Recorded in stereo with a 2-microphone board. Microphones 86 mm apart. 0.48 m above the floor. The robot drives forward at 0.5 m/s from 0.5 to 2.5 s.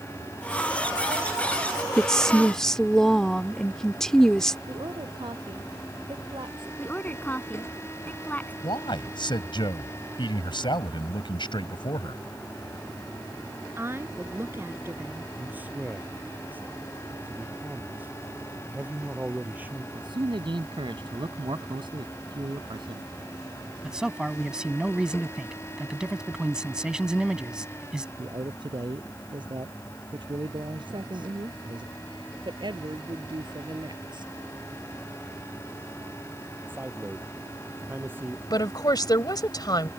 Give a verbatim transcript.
It sniffs long and continuously. We ordered coffee. Thick black. We ordered coffee. Thick black. Why? Said Jo, eating her salad and looking straight before her. I will look after them. I swear. To be honest, have you not already shown us? Soon they gained courage to look more closely at the peculiar person. But so far we have seen no reason to think that the difference between sensations and images is... The art of today is that which really belongs to something in you. But Edward would do for the next. Side note. Kind of see... But of course there was a time...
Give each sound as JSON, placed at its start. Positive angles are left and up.
{"t": 2.0, "sound": "a woman speaking", "side_deg": 10}
{"t": 4.7, "sound": "a woman speaking", "side_deg": -65}
{"t": 6.8, "sound": "a woman speaking", "side_deg": 20}
{"t": 8.6, "sound": "a man speaking", "side_deg": 65}
{"t": 13.8, "sound": "a woman speaking", "side_deg": -25}
{"t": 15.4, "sound": "a man speaking", "side_deg": -20}
{"t": 19.9, "sound": "a man speaking", "side_deg": -70}
{"t": 23.8, "sound": "a man speaking", "side_deg": -10}
{"t": 28.2, "sound": "a man speaking", "side_deg": -65}
{"t": 30.9, "sound": "a woman speaking", "side_deg": -70}
{"t": 32.5, "sound": "a woman speaking", "side_deg": -60}
{"t": 36.7, "sound": "a man speaking", "side_deg": -20}
{"t": 38.5, "sound": "a woman speaking", "side_deg": 50}